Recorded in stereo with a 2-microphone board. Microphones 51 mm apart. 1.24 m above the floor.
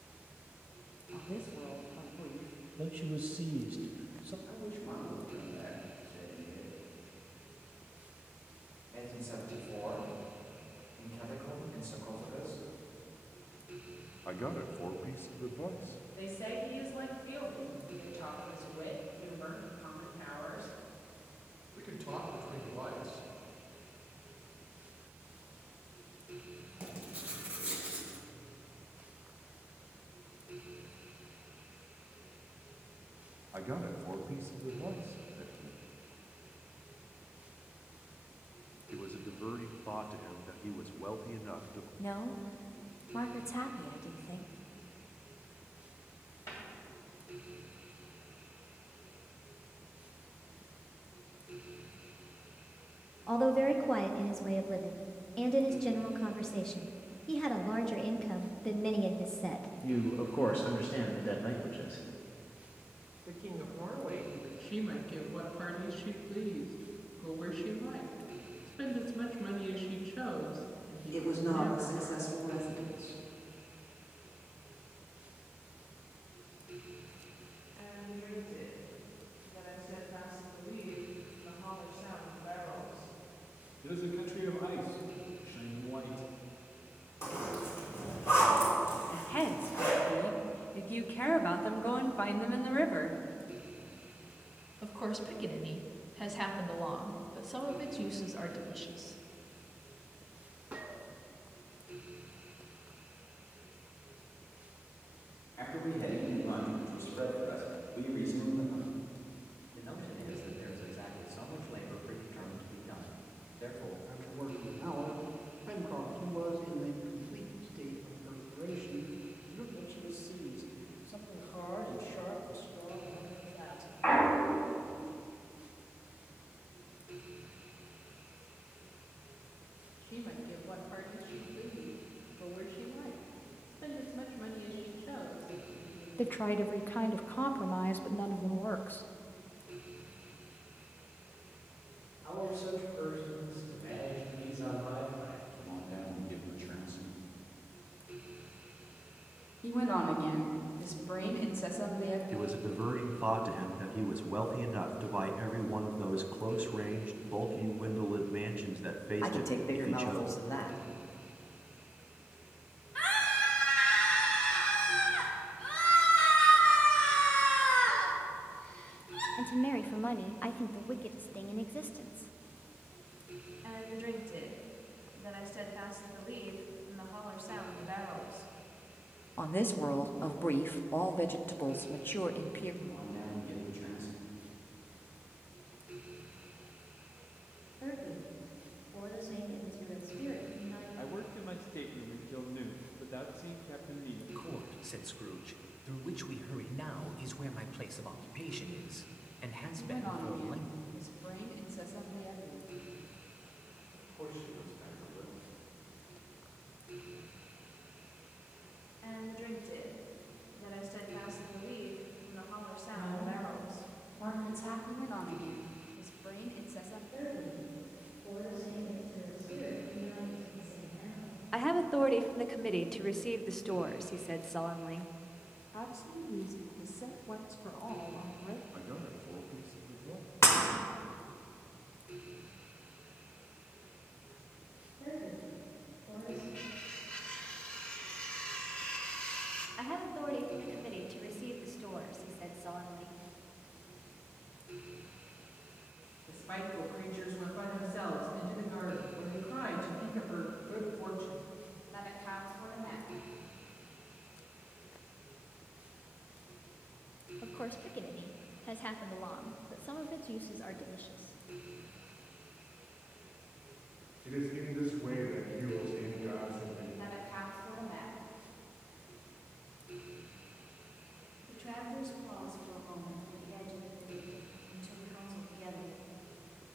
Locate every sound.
1.1 s a woman speaking: 50° left (ahead or behind), 0.8 m
2.8 s a man speaking: 25° right (ahead or behind), 0.7 m
4.5 s a man speaking: 40° left (ahead or behind), 4 m
8.9 s a man speaking: 40° left (ahead or behind), 4.5 m
14.2 s a man speaking: 45° left (ahead or behind), 0.7 m
16.2 s a woman speaking: 85° left, 3 m
21.8 s a man speaking: 10° right (ahead or behind), 3.5 m
26.8 s writing: 25° right (ahead or behind), 3 m
33.5 s a man speaking: 50° right (ahead or behind), 1.0 m
38.9 s a man speaking: 30° left (ahead or behind), 0.6 m
42.0 s a woman speaking: 65° left (ahead or behind), 0.8 m
46.5 s a cupboard door: 70° left (ahead or behind), 3 m
53.3 s a woman speaking: 15° left (ahead or behind), 0.6 m
59.8 s a man speaking: 40° left (ahead or behind), 0.9 m
63.2 s a woman speaking: 15° right (ahead or behind), 1.2 m
64.6 s a woman speaking: 15° left (ahead or behind), 2.5 m
71.1 s a woman speaking: 80° left, 3 m
77.8 s a woman speaking: 75° left (ahead or behind), 1.9 m
83.8 s a man speaking: 60° left (ahead or behind), 2 m
87.2 s a zipper: 65° left (ahead or behind), 4 m
89.1 s a woman speaking: 35° left (ahead or behind), 0.9 m
94.8 s a woman speaking: centre (ahead or behind), 1.2 m
100.7 s a gunshot: 25° right (ahead or behind), 0.9 m
105.6 s a man speaking: 70° left (ahead or behind), 2.5 m
109.7 s a man speaking: 80° left, 2 m
114.0 s a man speaking: 10° right (ahead or behind), 2 m
119.7 s a man speaking: 65° left (ahead or behind), 1.6 m
124.0 s a clunk: 35° left (ahead or behind), 1.3 m
130.0 s a woman speaking: 70° left (ahead or behind), 1.2 m
136.2 s a woman speaking: 40° left (ahead or behind), 0.6 m
142.2 s a man speaking: 65° left (ahead or behind), 3.5 m
145.6 s a man speaking: 60° left (ahead or behind), 2.5 m
149.6 s a woman speaking: 50° left (ahead or behind), 1.5 m
152.3 s a man speaking: 25° right (ahead or behind), 0.8 m
159.2 s a man speaking: 70° left (ahead or behind), 1.0 m
162.9 s a scream: 25° left (ahead or behind), 2 m
169.4 s a woman speaking: 35° left (ahead or behind), 0.5 m
173.6 s a woman speaking: 35° right (ahead or behind), 1.5 m
179.4 s a woman speaking: 40° left (ahead or behind), 0.6 m
182.8 s a man speaking: 60° left (ahead or behind), 4 m
187.8 s a woman speaking: 45° left (ahead or behind), 1.7 m
191.0 s a man speaking: 55° left (ahead or behind), 0.6 m
194.3 s a man speaking: 5° left (ahead or behind), 0.9 m
199.8 s a woman speaking: 70° left (ahead or behind), 1.5 m
203.9 s a man speaking: 70° left (ahead or behind), 3.5 m
209.0 s a woman speaking: 75° left (ahead or behind), 1.8 m
212.9 s a woman speaking: 65° left (ahead or behind), 3 m
214.9 s a woman speaking: 55° left (ahead or behind), 1.1 m
217.1 s a woman speaking: 55° left (ahead or behind), 4 m
221.5 s a woman speaking: 5° left (ahead or behind), 0.6 m
225.7 s a woman speaking: 75° left (ahead or behind), 1.2 m
228.7 s a man speaking: 45° right (ahead or behind), 1.5 m
230.4 s breaking glass: 60° left (ahead or behind), 1.5 m
235.0 s a woman speaking: 80° left, 2.5 m
236.5 s cutlery clinking: 25° left (ahead or behind), 1.2 m
239.8 s a woman speaking: 5° left (ahead or behind), 1.4 m
246.3 s a woman speaking: 45° left (ahead or behind), 2 m
251.9 s a woman speaking: 65° left (ahead or behind), 4 m
257.4 s a woman speaking: 35° left (ahead or behind), 0.5 m
264.2 s a man speaking: 20° right (ahead or behind), 4.5 m
267.0 s a woman speaking: 80° left, 2 m
271.5 s a woman speaking: 20° left (ahead or behind), 3.5 m